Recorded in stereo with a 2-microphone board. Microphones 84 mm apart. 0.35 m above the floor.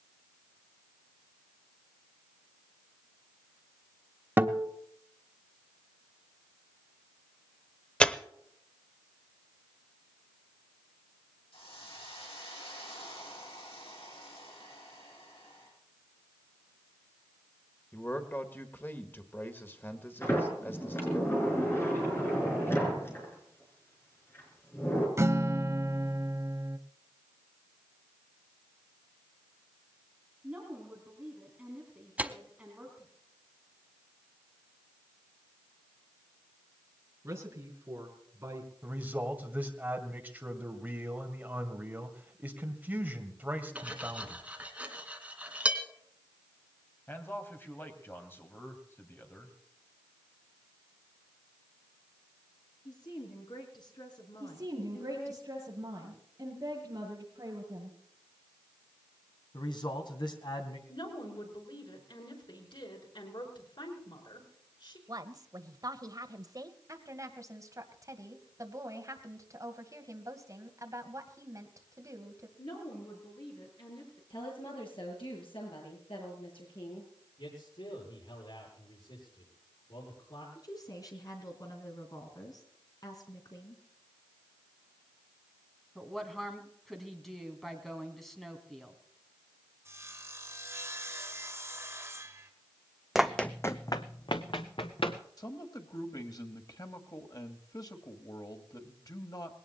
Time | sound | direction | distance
4.4 | a guitar | 25° right (ahead or behind) | 1.1 m
8.0 | tearing paper | 10° left (ahead or behind) | 0.7 m
11.5 | a hiss | 85° left | 8.5 m
17.9 | a man speaking | 20° left (ahead or behind) | 1.5 m
20.2 | a sliding door | 25° left (ahead or behind) | 5.5 m
25.2 | a guitar | 35° right (ahead or behind) | 0.5 m
30.4 | a woman speaking | 10° right (ahead or behind) | 3.5 m
32.2 | tearing paper | 15° right (ahead or behind) | 0.8 m
37.2 | a man speaking | 30° right (ahead or behind) | 4.5 m
38.8 | a man speaking | 20° right (ahead or behind) | 2 m
43.8 | cutlery clinking | 15° right (ahead or behind) | 2 m
47.1 | a man speaking | 25° left (ahead or behind) | 2.5 m
52.9 | a woman speaking | 55° left (ahead or behind) | 4.5 m
54.4 | a woman speaking | 35° right (ahead or behind) | 7.5 m
59.5 | a man speaking | 60° left (ahead or behind) | 3 m
60.9 | a woman speaking | 65° left (ahead or behind) | 5.5 m
65.1 | a woman speaking | 45° right (ahead or behind) | 1.2 m
66.9 | a woman speaking | 35° right (ahead or behind) | 2.5 m
72.6 | a woman speaking | 60° left (ahead or behind) | 7 m
74.3 | a woman speaking | 75° left (ahead or behind) | 8.5 m
77.4 | a man speaking | 75° left (ahead or behind) | 8.5 m
80.5 | a woman speaking | 45° left (ahead or behind) | 3 m
86.0 | a woman speaking | 5° left (ahead or behind) | 2.5 m
89.8 | sawing | 30° right (ahead or behind) | 1.7 m
93.2 | running footsteps | 5° right (ahead or behind) | 0.9 m
95.4 | a man speaking | 45° left (ahead or behind) | 1.7 m